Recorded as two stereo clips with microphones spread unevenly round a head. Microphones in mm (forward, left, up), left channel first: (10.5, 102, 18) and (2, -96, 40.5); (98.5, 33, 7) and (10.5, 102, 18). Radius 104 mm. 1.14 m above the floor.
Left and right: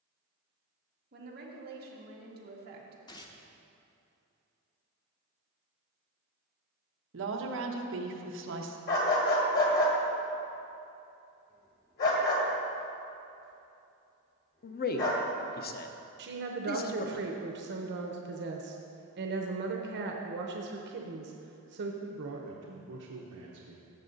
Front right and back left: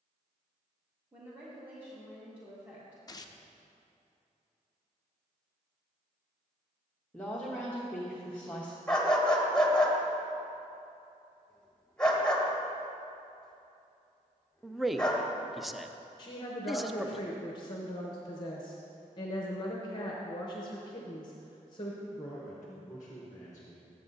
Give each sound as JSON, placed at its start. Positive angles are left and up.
{"t": 1.1, "sound": "a woman speaking", "azimuth_deg": -135, "distance_m": 1.5}
{"t": 3.1, "sound": "tearing paper", "azimuth_deg": 15, "distance_m": 0.6}
{"t": 7.1, "sound": "a woman speaking", "azimuth_deg": -120, "distance_m": 0.9}
{"t": 8.9, "sound": "a dog barking", "azimuth_deg": 45, "distance_m": 1.8}
{"t": 14.6, "sound": "a man speaking", "azimuth_deg": 50, "distance_m": 0.6}
{"t": 16.2, "sound": "a woman speaking", "azimuth_deg": -75, "distance_m": 0.8}
{"t": 22.0, "sound": "a man speaking", "azimuth_deg": -110, "distance_m": 0.8}